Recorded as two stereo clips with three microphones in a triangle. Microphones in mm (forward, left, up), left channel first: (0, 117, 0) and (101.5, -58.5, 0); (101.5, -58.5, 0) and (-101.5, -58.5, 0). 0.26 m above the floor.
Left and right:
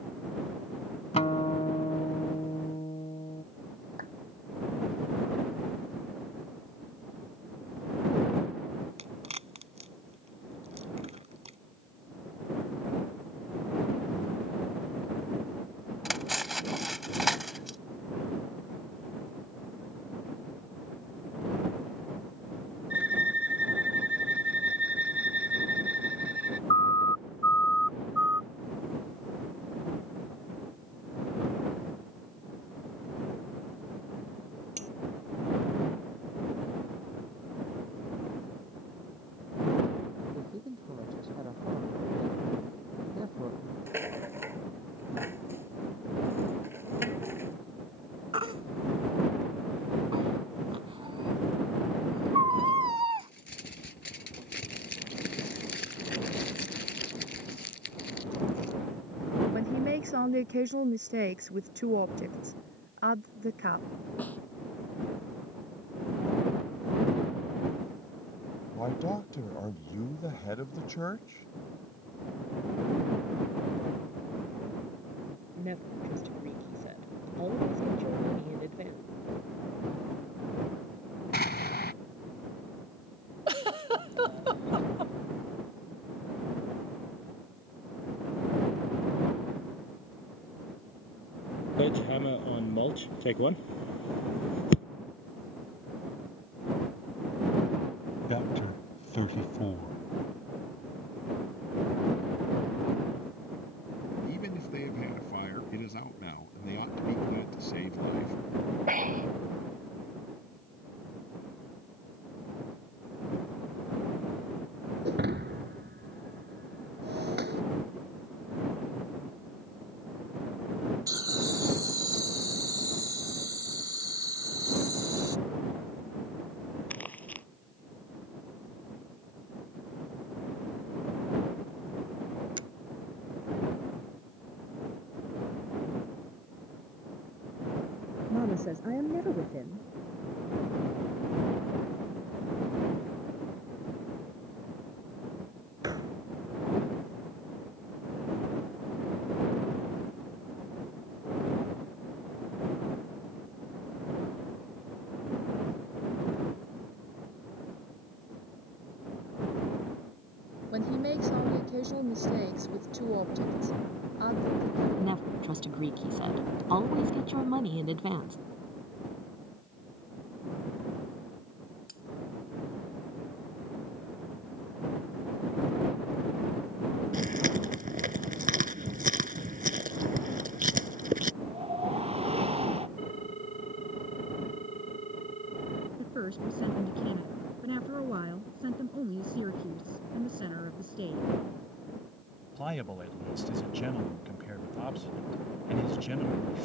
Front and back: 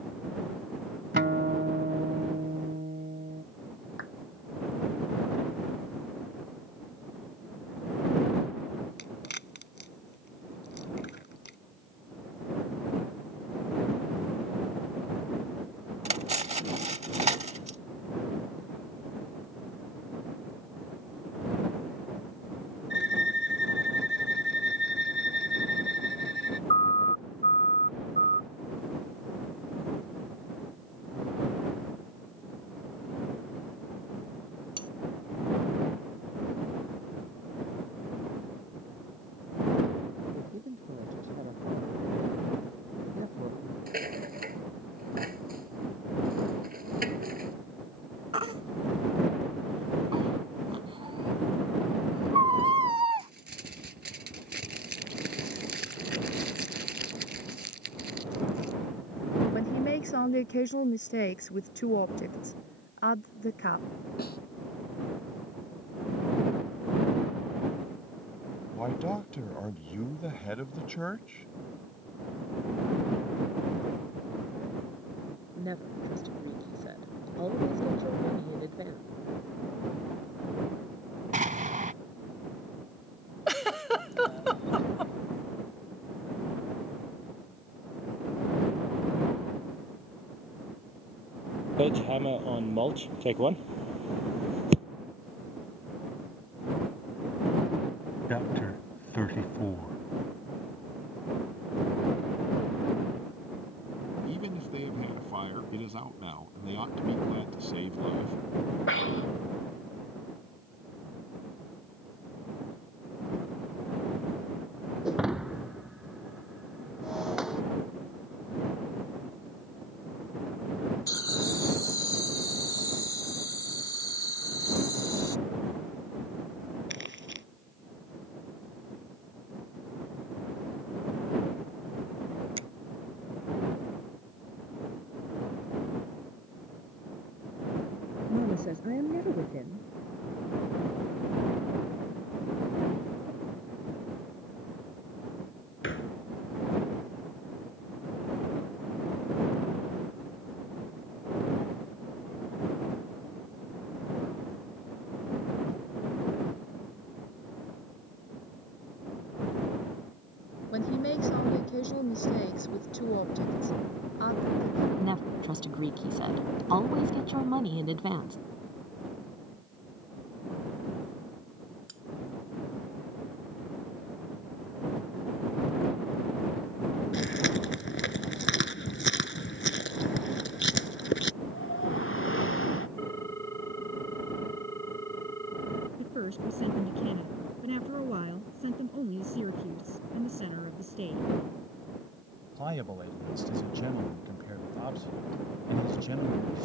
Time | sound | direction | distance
1.1 | a guitar | 170° left | ?
4.0 | a clap | 10° right | ?
9.0 | a crack | 5° right | ?
16.1 | cutlery clinking | 150° right | ?
22.9 | a violin | 25° left | ?
26.7 | a siren | 55° left | ?
34.8 | cutlery clinking | 115° right | ?
40.3 | a man speaking | 130° right | ?
43.9 | a rattle | 140° right | ?
48.3 | a baby crying | 120° right | ?
53.2 | crumpling | 150° left | ?
59.5 | a woman speaking | 30° right | ?
64.2 | a snare drum | 40° left | ?
68.7 | a man speaking | 75° left | ?
75.6 | a woman speaking | 110° right | ?
81.3 | an explosion | 140° left | ?
83.5 | a giggle | 90° right | ?
91.8 | hammering | 120° left | ?
98.3 | a man speaking | 75° left | ?
104.3 | a man speaking | 130° left | ?
108.9 | breathing | 10° right | ?
115.0 | breaking glass | 95° right | ?
121.1 | laughter | 30° right | ?
126.9 | crumpling | 160° right | ?
132.6 | a finger snap | 120° right | ?
138.3 | a woman speaking | 135° right | ?
145.8 | a thud | 10° left | ?
160.7 | a woman speaking | 25° right | ?
165.0 | a woman speaking | 120° right | ?
171.9 | cutlery clinking | 160° left | ?
177.1 | chewing | 15° right | ?
181.4 | a whoosh | straight ahead | ?
183.0 | a ringtone | 70° left | ?
186.0 | a woman speaking | 125° right | ?
192.6 | a man speaking | 150° right | ?